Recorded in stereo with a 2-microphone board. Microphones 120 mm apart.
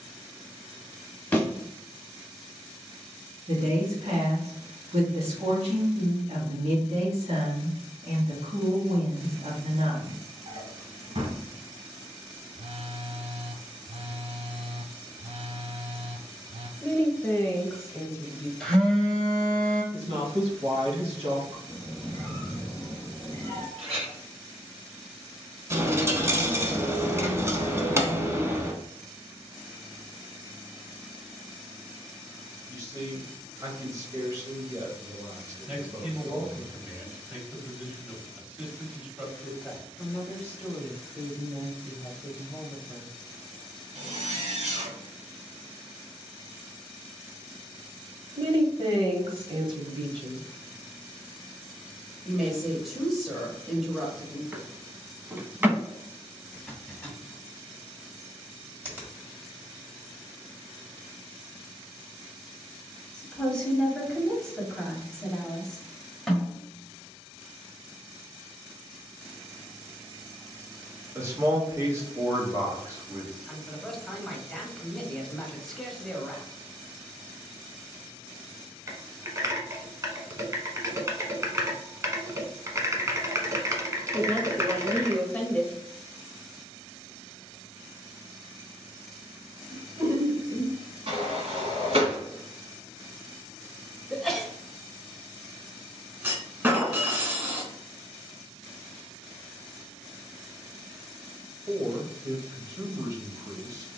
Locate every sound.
1.3 s a thud: 15° left (ahead or behind), 1.2 m
3.5 s a woman speaking: 60° right (ahead or behind), 2 m
10.5 s a drawer: 60° right (ahead or behind), 1.5 m
12.5 s a phone buzzing: 60° right (ahead or behind), 0.5 m
16.8 s a woman speaking: 25° left (ahead or behind), 1.3 m
18.6 s a phone buzzing: 5° left (ahead or behind), 1.7 m
19.9 s a woman speaking: 55° right (ahead or behind), 1.7 m
21.7 s a squeak: 25° left (ahead or behind), 1.2 m
23.8 s a clink: 55° right (ahead or behind), 1.8 m
25.7 s a dropped coin: 25° right (ahead or behind), 0.7 m
32.7 s a man speaking: 30° right (ahead or behind), 1.1 m
35.6 s a man speaking: 10° right (ahead or behind), 1.6 m
40.0 s a woman speaking: 20° left (ahead or behind), 1.4 m
44.0 s a zipper: 65° right (ahead or behind), 0.9 m
48.4 s a woman speaking: 45° right (ahead or behind), 1.3 m
52.2 s a woman speaking: centre (ahead or behind), 1.2 m
54.5 s a drawer: 20° right (ahead or behind), 0.8 m
56.5 s a zipper: 10° left (ahead or behind), 1.9 m
58.9 s a finger snap: 15° right (ahead or behind), 1.6 m
63.1 s a woman speaking: 5° left (ahead or behind), 1.5 m
66.3 s a snare drum: 5° left (ahead or behind), 1.4 m
71.2 s a man speaking: 25° right (ahead or behind), 1.6 m
73.5 s a man speaking: centre (ahead or behind), 1.2 m
78.9 s typing on a keyboard: 25° right (ahead or behind), 0.9 m
84.1 s a woman speaking: 15° left (ahead or behind), 1.0 m
89.7 s laughter: 20° right (ahead or behind), 0.9 m
91.1 s a sliding door: 60° right (ahead or behind), 1.4 m
94.1 s a sneeze: centre (ahead or behind), 1.0 m
96.2 s a clunk: 15° right (ahead or behind), 1.1 m
101.7 s a man speaking: 30° right (ahead or behind), 1.0 m